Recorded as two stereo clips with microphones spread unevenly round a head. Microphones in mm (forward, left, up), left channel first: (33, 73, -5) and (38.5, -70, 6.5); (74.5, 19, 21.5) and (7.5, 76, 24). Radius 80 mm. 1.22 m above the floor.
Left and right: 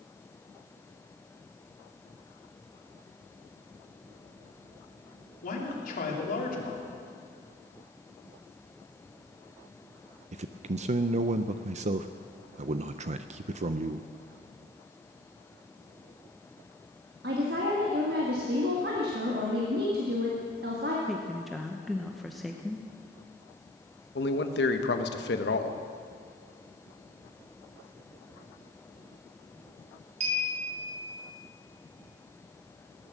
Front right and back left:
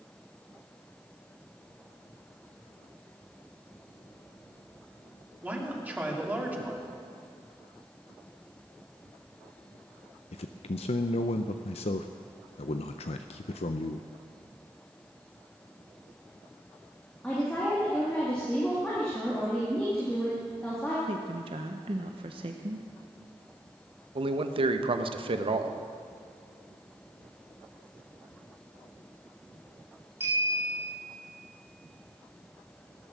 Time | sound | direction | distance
5.4 | a man speaking | 70° left | 3 m
10.3 | a man speaking | 45° right | 0.5 m
17.2 | a woman speaking | 125° right | 1.9 m
21.1 | a man speaking | straight behind | 0.8 m
24.1 | a man speaking | 120° left | 1.1 m
30.2 | a clink | 145° right | 2.5 m